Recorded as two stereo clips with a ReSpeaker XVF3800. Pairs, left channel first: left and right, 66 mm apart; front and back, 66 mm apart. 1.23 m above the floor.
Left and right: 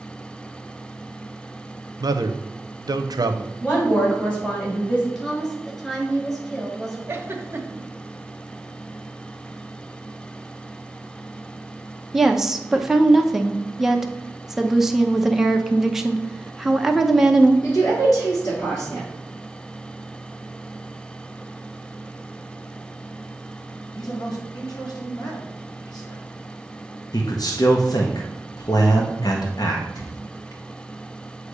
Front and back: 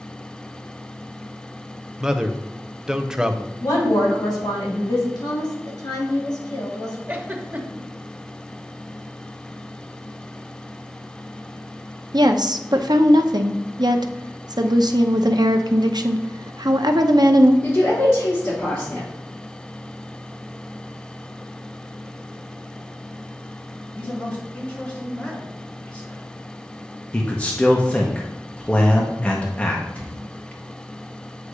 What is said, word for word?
Mother, don't trouble. One war correspondent who visited Thomas at the time he was killed was Yes, but found nothing. Yet, said Lucian with an air of conviction, however the man in... Did you ever taste a parsnip? He's a most interesting man, he said. He could still think, plan, and act.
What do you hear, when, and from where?
2.0 s a man speaking: 100° right, 0.6 m
3.6 s a woman speaking: 25° left, 3 m
5.2 s a woman speaking: 10° left, 2.5 m
7.1 s a giggle: 120° right, 0.8 m
12.1 s a woman speaking: 170° right, 0.6 m
17.6 s a woman speaking: 50° left, 2.5 m
23.9 s a man speaking: 70° left, 2 m
27.1 s a man speaking: 75° left, 0.9 m
29.9 s a squeak: 65° left, 1.2 m